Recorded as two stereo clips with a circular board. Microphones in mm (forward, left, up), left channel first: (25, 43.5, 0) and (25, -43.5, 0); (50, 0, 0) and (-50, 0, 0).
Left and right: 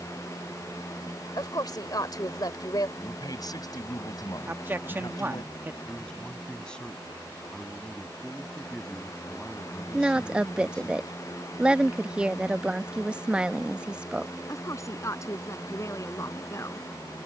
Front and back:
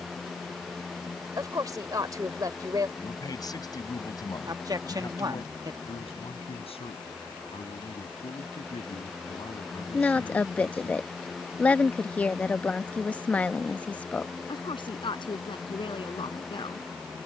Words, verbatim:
Of course he ought to have left you ill. You paid sixty rubles a month. Objection one. Not a bit of it. Levin could hear that Oblonsky was smiling as he spoke. Of course he ought to have left you ill long ago.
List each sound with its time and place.
1.4 s a woman speaking: 130° left
3.0 s a man speaking: 50° left
4.5 s a man speaking: 145° right
5.9 s a man speaking: 10° left
9.9 s a woman speaking: 40° right
14.5 s a woman speaking: 35° left